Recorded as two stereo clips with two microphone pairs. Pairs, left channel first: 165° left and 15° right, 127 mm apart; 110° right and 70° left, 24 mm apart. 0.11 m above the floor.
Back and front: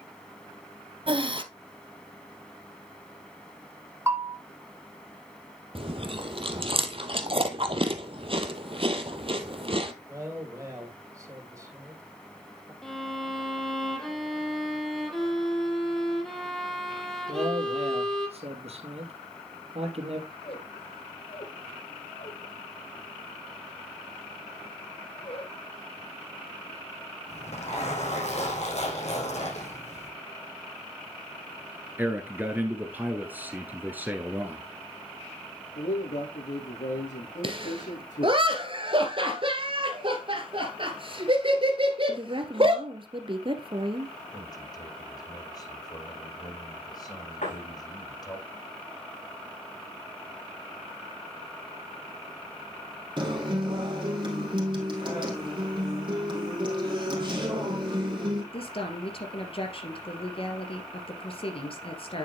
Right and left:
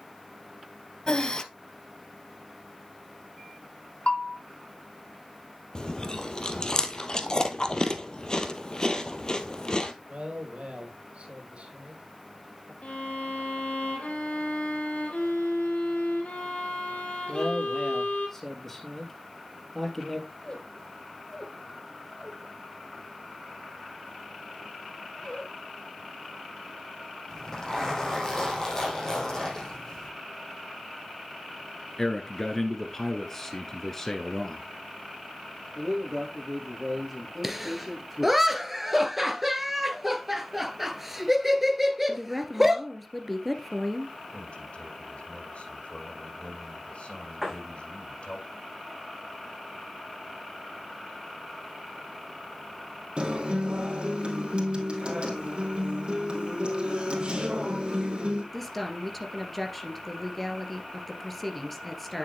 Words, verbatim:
Backing up. Eric got into the pilot's seat and they sailed on. The little doctor gave the raise and inclusive to the breath of yours would be good for you. This done, we took an objection to the legality of the proceedings at start.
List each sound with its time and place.
1.1 s breathing: 55° right, 0.8 m
4.1 s a bell: 85° right, 1.5 m
5.8 s chewing: 55° right, 1.0 m
10.1 s a man speaking: 45° left, 3.5 m
12.8 s a violin: 110° right, 2 m
17.3 s a man speaking: 35° right, 3 m
20.3 s a squeak: 160° right, 2 m
27.3 s a zipper: 170° right, 5.5 m
32.0 s a man speaking: 70° right, 1.1 m
35.8 s a man speaking: 165° left, 5 m
37.4 s laughter: 10° right, 1.5 m
42.1 s a woman speaking: 20° right, 1.4 m
44.3 s a man speaking: 140° right, 5.5 m
47.4 s a door slam: 165° left, 5.5 m
53.2 s a guitar: 30° left, 2.5 m
58.5 s a woman speaking: 170° left, 2 m